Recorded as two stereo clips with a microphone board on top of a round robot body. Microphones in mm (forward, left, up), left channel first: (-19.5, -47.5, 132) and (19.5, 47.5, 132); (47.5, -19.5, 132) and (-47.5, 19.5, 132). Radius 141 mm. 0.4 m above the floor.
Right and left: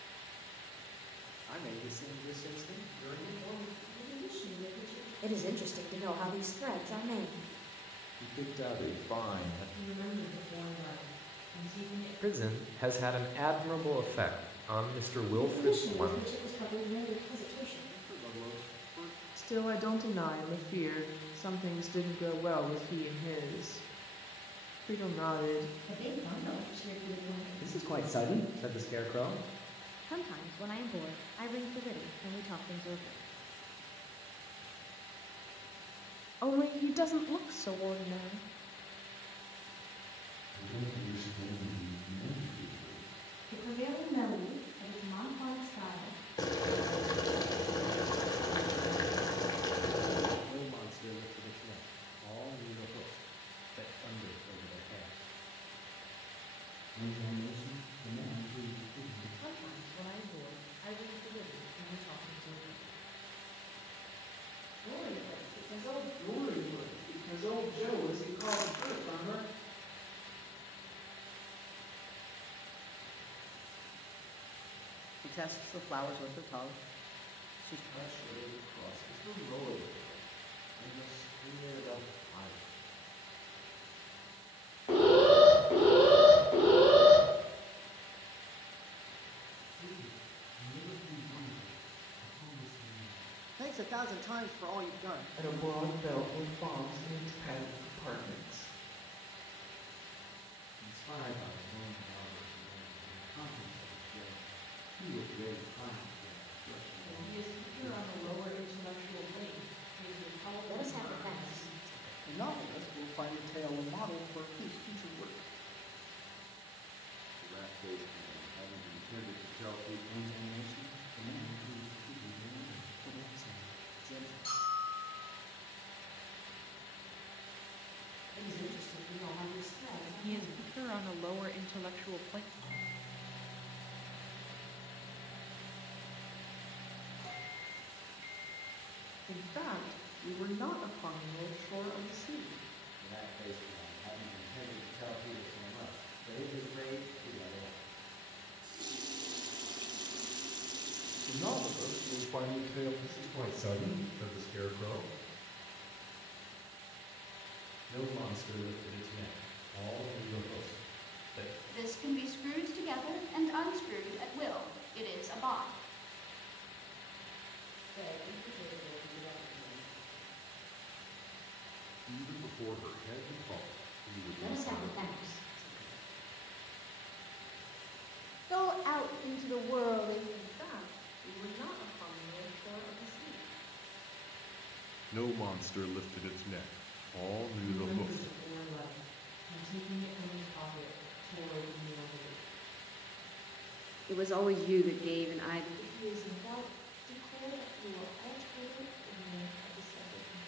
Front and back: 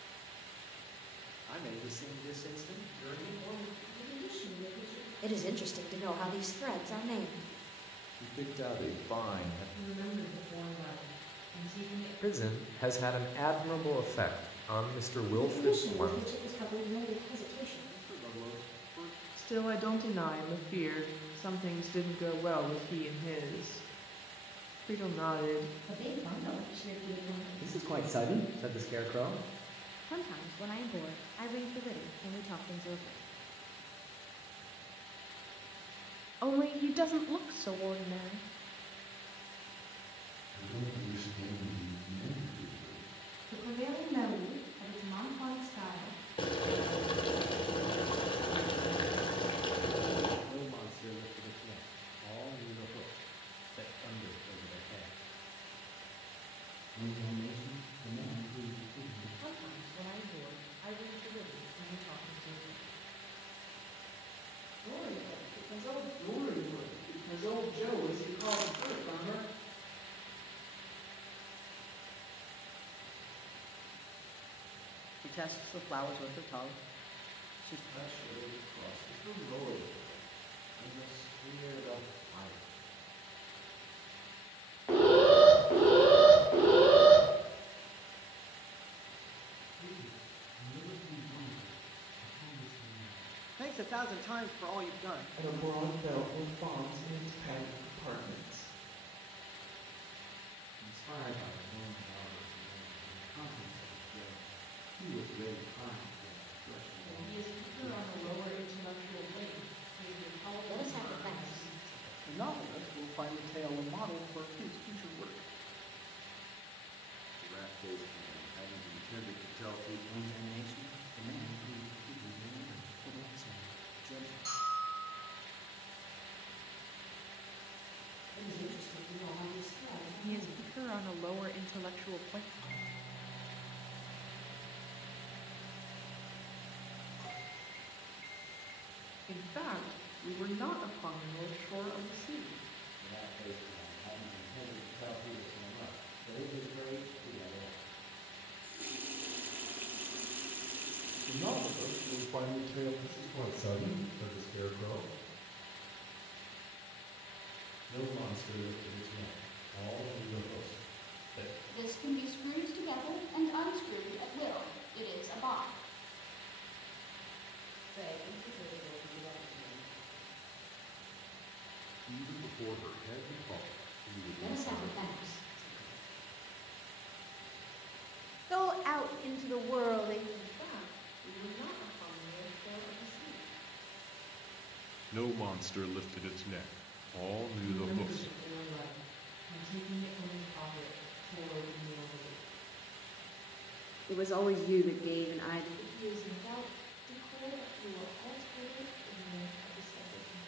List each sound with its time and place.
1.5 s a man speaking: 145° left, 1.5 m; by 3.8 s 90° right, 3.5 m
3.9 s a woman speaking: 55° right, 4.5 m
5.2 s a woman speaking: 65° left, 1.2 m
8.2 s a man speaking: 75° right, 1.1 m
9.8 s a woman speaking: 120° right, 3 m
12.2 s a man speaking: 15° left, 1.0 m
15.3 s a woman speaking: 135° right, 4.5 m
17.9 s a man speaking: 125° left, 1.1 m
19.4 s a woman speaking: 90° right, 1.0 m
25.9 s a woman speaking: 125° right, 4 m
27.6 s a man speaking: 150° right, 1.0 m
30.1 s a woman speaking: 55° right, 0.8 m
36.4 s a woman speaking: 140° right, 0.9 m
40.5 s a man speaking: 155° right, 4 m
43.5 s a woman speaking: 140° right, 3.5 m
46.4 s boiling: 60° right, 0.9 m
50.5 s a man speaking: 80° right, 1.0 m
57.0 s a man speaking: 95° right, 5 m
59.4 s a woman speaking: 155° right, 2.0 m
64.8 s a woman speaking: 145° right, 3 m
66.2 s a woman speaking: 80° right, 5.5 m
68.4 s crumpling: 175° right, 0.8 m
75.2 s a man speaking: 75° right, 0.9 m
77.9 s a man speaking: 165° right, 4 m
84.9 s an alarm: 95° right, 3.5 m
89.8 s a man speaking: 60° right, 4 m
93.6 s a man speaking: 85° left, 0.8 m
95.4 s a woman speaking: 170° left, 1.5 m
100.8 s a man speaking: 120° right, 5.5 m
107.0 s a woman speaking: 75° right, 5 m
110.7 s a man speaking: 120° left, 1.7 m
112.3 s a man speaking: 130° right, 1.3 m
117.4 s a man speaking: 70° left, 1.4 m
120.1 s a man speaking: 120° right, 1.5 m
124.5 s a bell: 150° right, 4.5 m
128.3 s a woman speaking: 50° right, 4 m
130.0 s a woman speaking: 125° left, 0.8 m
132.5 s a microwave: 110° right, 2 m
139.3 s a woman speaking: 90° right, 1.6 m
143.0 s a man speaking: 45° right, 3 m
148.6 s a running tap: 90° left, 0.7 m
151.3 s a man speaking: 175° left, 1.6 m
153.0 s a man speaking: 35° right, 2.5 m
157.9 s a man speaking: 55° right, 3 m
161.7 s a woman speaking: 30° right, 1.9 m
167.9 s a woman speaking: 125° right, 3.5 m
172.1 s a man speaking: 65° right, 1.5 m
174.4 s a man speaking: 70° right, 2.5 m
178.5 s a woman speaking: 115° right, 1.2 m
180.3 s a woman speaking: 45° right, 2.0 m
185.1 s a man speaking: 130° right, 0.8 m
187.6 s a woman speaking: 155° right, 5 m
194.1 s a woman speaking: 5° right, 0.9 m
195.8 s a woman speaking: 65° right, 1.8 m